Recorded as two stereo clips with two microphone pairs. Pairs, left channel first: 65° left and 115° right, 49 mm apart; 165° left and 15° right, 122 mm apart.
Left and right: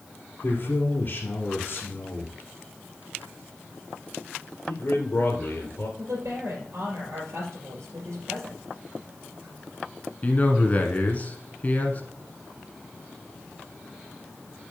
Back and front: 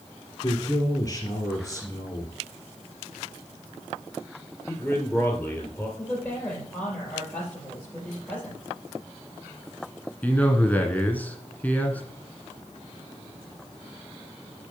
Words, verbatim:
To fill a shower of snow. He grinned broadly and thought, will the Baron honor our festivals with his presence? You know who that is? He asked.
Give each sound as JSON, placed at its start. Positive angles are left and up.
{"t": 0.4, "sound": "a man speaking", "azimuth_deg": 105, "distance_m": 1.9}
{"t": 4.7, "sound": "a man speaking", "azimuth_deg": 85, "distance_m": 2.0}
{"t": 6.0, "sound": "a woman speaking", "azimuth_deg": -115, "distance_m": 4.0}
{"t": 10.2, "sound": "a man speaking", "azimuth_deg": 95, "distance_m": 1.3}